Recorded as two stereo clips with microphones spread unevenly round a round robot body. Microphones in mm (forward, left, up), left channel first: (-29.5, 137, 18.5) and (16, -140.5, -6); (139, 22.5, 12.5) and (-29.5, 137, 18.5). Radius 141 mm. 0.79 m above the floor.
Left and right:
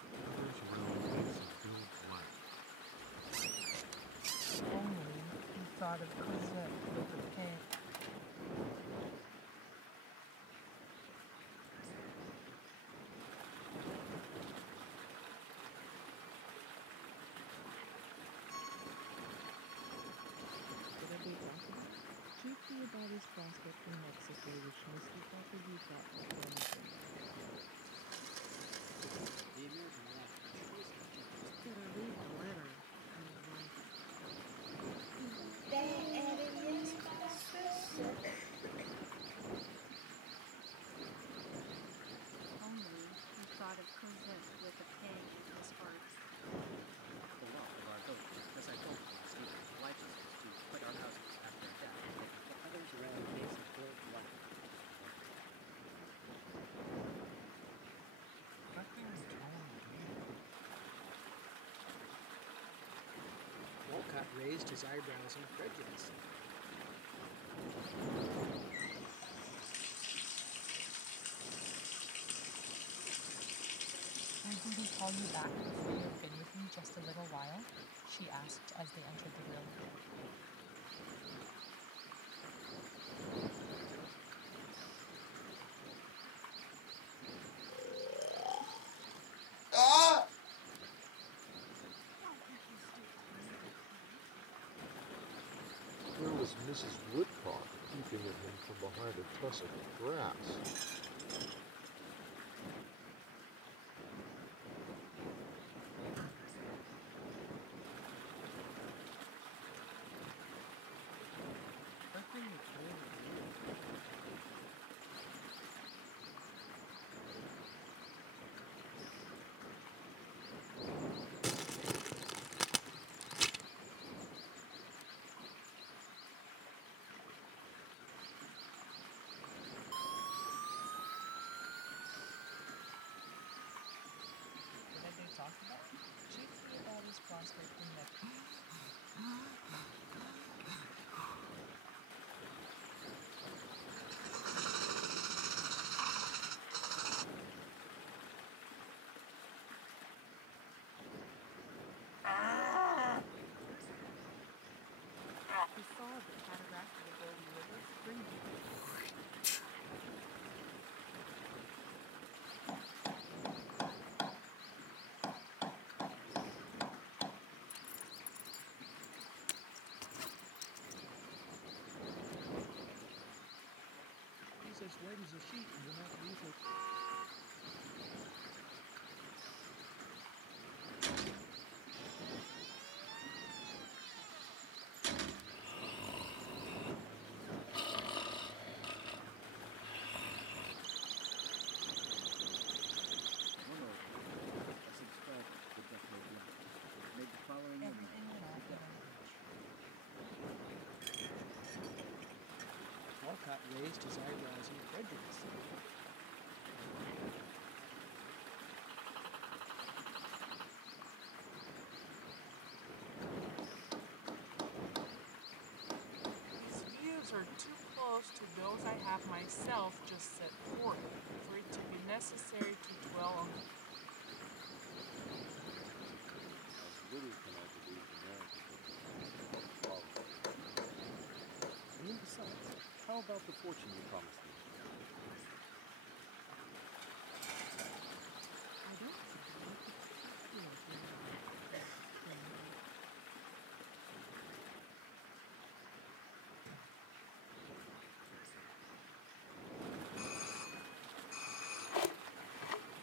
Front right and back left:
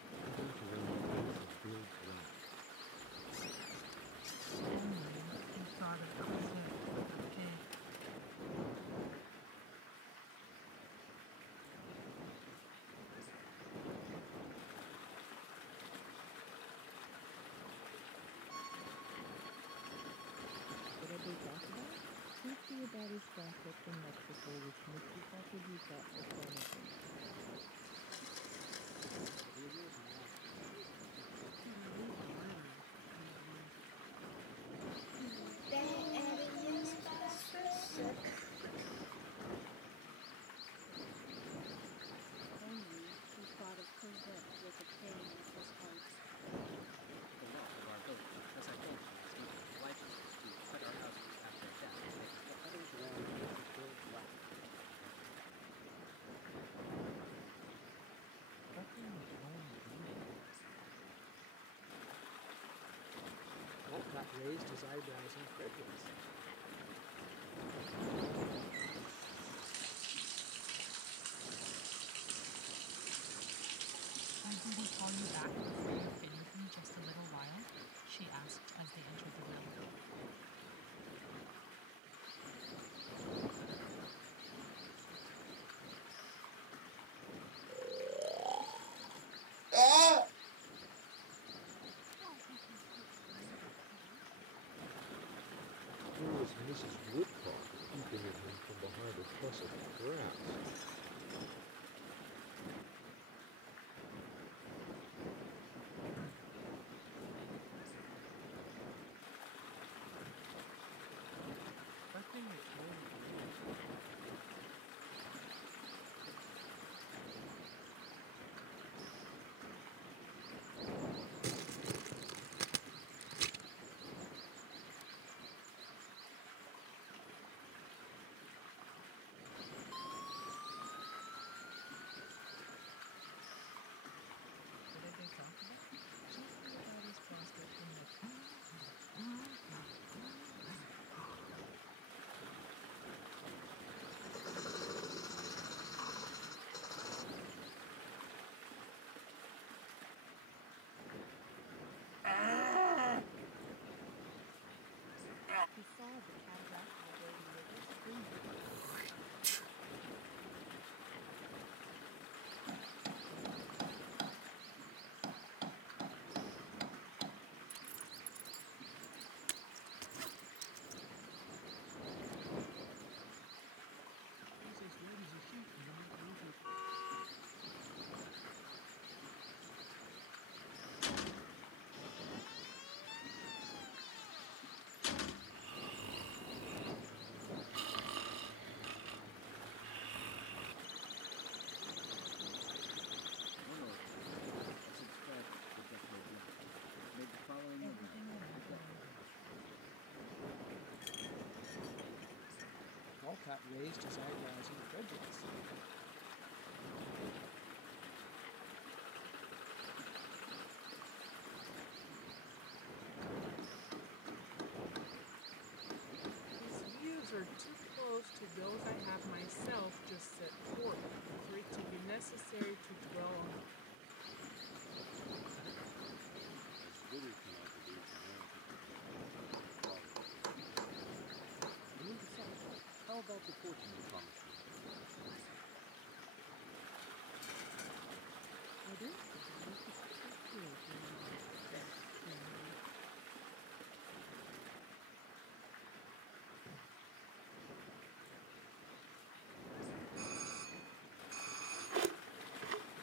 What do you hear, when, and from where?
0.3 s a man speaking: 100° right
3.0 s a squeak: 85° right
4.7 s a woman speaking: straight behind
7.7 s a drawer: 100° right
18.5 s a violin: 175° left
21.0 s a woman speaking: 130° right
26.3 s a crack: 75° right
27.9 s a blender: 45° right
29.5 s a man speaking: 140° right
31.6 s a woman speaking: 170° right
35.2 s singing: 30° right
38.2 s a cough: 165° left
42.6 s a woman speaking: 100° right
47.4 s a man speaking: 45° right
52.6 s a man speaking: 135° right
58.6 s a man speaking: 110° right
63.9 s a man speaking: 135° right
68.7 s a running tap: 165° left
74.4 s a woman speaking: 175° left
87.7 s snoring: 95° left
89.7 s a scream: 105° left
92.2 s a woman speaking: 135° right
96.2 s a man speaking: 155° right
100.6 s a rattle: 110° right
106.1 s a door slam: 115° right
112.0 s a man speaking: 150° left
121.4 s crumpling: 175° right
129.9 s a siren: 125° right; by 134.8 s 110° right
134.9 s a woman speaking: 85° right
138.2 s breathing: 115° right
144.0 s a drill: 115° right
152.2 s a shout: 100° left
155.8 s a woman speaking: 175° right
158.6 s throat clearing: 140° left
162.7 s a thud: 175° left
167.7 s a zipper: 135° left
174.6 s a man speaking: 170° right
176.6 s a car horn: 55° right
181.0 s a door slam: 30° right
185.4 s snoring: 175° left
190.8 s a siren: 95° right; by 193.6 s 85° right
193.7 s a man speaking: 40° right
197.8 s a woman speaking: 95° right
201.0 s a clink: 50° right
203.2 s a man speaking: 55° right
208.9 s a gunshot: 95° right
213.6 s a thud: 155° right
216.6 s a woman speaking: 85° right
222.6 s a snare drum: 160° right
226.8 s a man speaking: 150° right
229.5 s a thud: 155° left
232.0 s a man speaking: 145° right
237.0 s cutlery clinking: 70° right
238.8 s a woman speaking: 110° right
241.7 s a cough: 75° right
246.6 s a door slam: 110° right
250.2 s a doorbell: 135° left
251.5 s a drawer: 120° left